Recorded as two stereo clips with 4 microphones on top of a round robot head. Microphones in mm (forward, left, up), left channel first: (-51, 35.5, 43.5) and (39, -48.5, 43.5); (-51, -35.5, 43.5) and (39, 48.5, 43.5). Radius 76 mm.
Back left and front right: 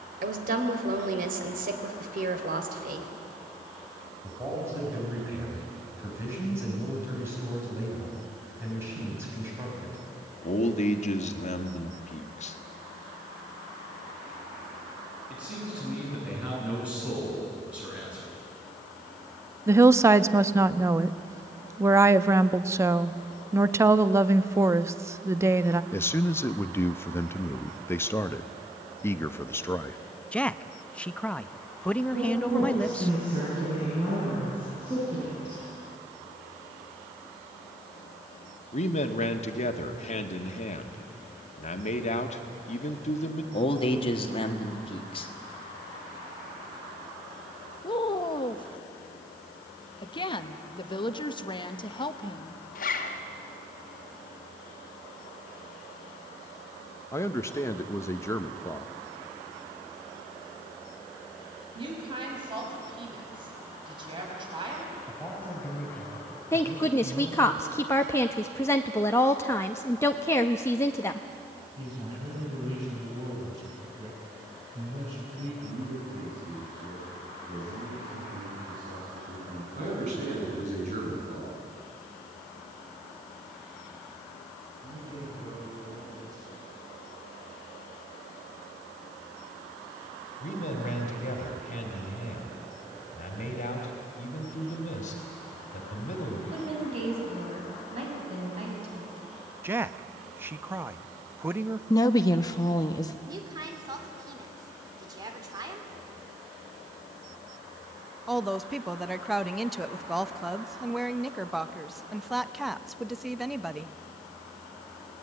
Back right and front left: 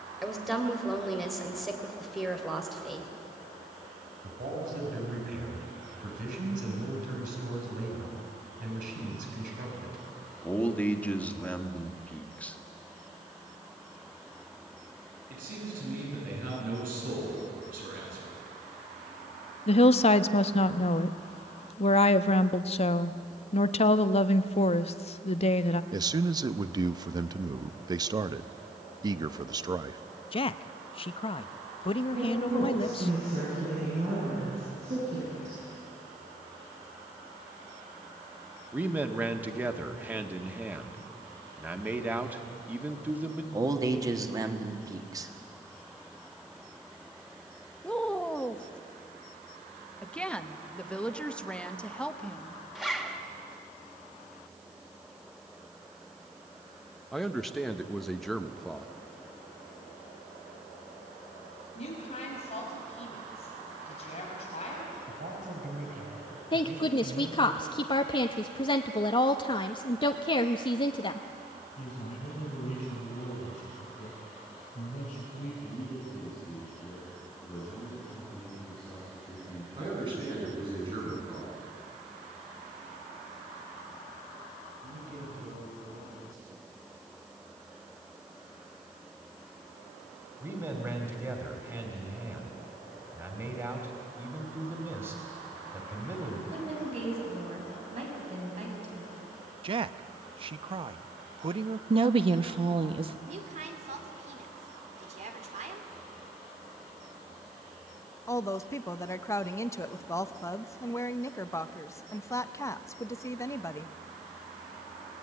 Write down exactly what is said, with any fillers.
I was dumb with loneliness and sick with the fear of lost faith. The Pauls lived every day. Provisions and military stores lay by, and machines constructed. Old age's lambent peaks. It seems to me that they have no soul, Sir Ansel. The hillsides must not know it, where I have rambled so, nor tell the loving forests the day that I... As soon as it would do for them to move, they started, eager for the strife. Jack, she cried, putting her hand over my lips. We men ran together, hand in hand, and I made out, even through the... Old age's lambent peaks. Whoa! Again, the villagers ran to help him. I understand it was a German plot. New kind of salted peanuts. Did you ever try them? Thank goodness we cops keep our pantries presentable at all times and don't care who sees into them. I understand it was a German plot. We men ran together, hand in hand, and I made out, even through the mist, that the middle of the middle gazed over might have been invited to it. Jack, she cried, putting her... Now began falling as... New kind of salted peanuts. Did you ever try them? All those people that are crowding into it with golf clubs and wearing knickerbockers and flat caps would deceive anybody.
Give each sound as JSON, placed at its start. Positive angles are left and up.
{"t": 0.2, "sound": "a woman speaking", "azimuth_deg": -45, "distance_m": 3.0}
{"t": 4.2, "sound": "a man speaking", "azimuth_deg": 30, "distance_m": 6.0}
{"t": 10.4, "sound": "a man speaking", "azimuth_deg": 145, "distance_m": 1.8}
{"t": 15.3, "sound": "a man speaking", "azimuth_deg": 40, "distance_m": 10.0}
{"t": 19.7, "sound": "a woman speaking", "azimuth_deg": -110, "distance_m": 0.8}
{"t": 25.9, "sound": "a man speaking", "azimuth_deg": 75, "distance_m": 0.7}
{"t": 30.3, "sound": "a man speaking", "azimuth_deg": -145, "distance_m": 0.5}
{"t": 32.1, "sound": "a woman speaking", "azimuth_deg": 10, "distance_m": 8.0}
{"t": 38.7, "sound": "a man speaking", "azimuth_deg": 120, "distance_m": 1.8}
{"t": 43.5, "sound": "a man speaking", "azimuth_deg": 100, "distance_m": 1.9}
{"t": 47.8, "sound": "a woman speaking", "azimuth_deg": 145, "distance_m": 1.2}
{"t": 52.8, "sound": "a zipper", "azimuth_deg": 130, "distance_m": 1.8}
{"t": 57.1, "sound": "a man speaking", "azimuth_deg": 140, "distance_m": 1.1}
{"t": 61.8, "sound": "a woman speaking", "azimuth_deg": -95, "distance_m": 5.5}
{"t": 65.1, "sound": "a man speaking", "azimuth_deg": 60, "distance_m": 4.0}
{"t": 66.5, "sound": "a woman speaking", "azimuth_deg": -160, "distance_m": 0.9}
{"t": 71.8, "sound": "a man speaking", "azimuth_deg": -85, "distance_m": 4.5}
{"t": 75.6, "sound": "a man speaking", "azimuth_deg": -55, "distance_m": 8.0}
{"t": 79.7, "sound": "a man speaking", "azimuth_deg": -10, "distance_m": 9.0}
{"t": 84.8, "sound": "a man speaking", "azimuth_deg": 20, "distance_m": 6.0}
{"t": 90.4, "sound": "a man speaking", "azimuth_deg": 115, "distance_m": 3.0}
{"t": 96.5, "sound": "a woman speaking", "azimuth_deg": 0, "distance_m": 6.0}
{"t": 99.6, "sound": "a man speaking", "azimuth_deg": 25, "distance_m": 0.8}
{"t": 101.9, "sound": "a woman speaking", "azimuth_deg": 80, "distance_m": 0.9}
{"t": 103.3, "sound": "a woman speaking", "azimuth_deg": 15, "distance_m": 3.0}
{"t": 108.3, "sound": "a woman speaking", "azimuth_deg": -130, "distance_m": 0.8}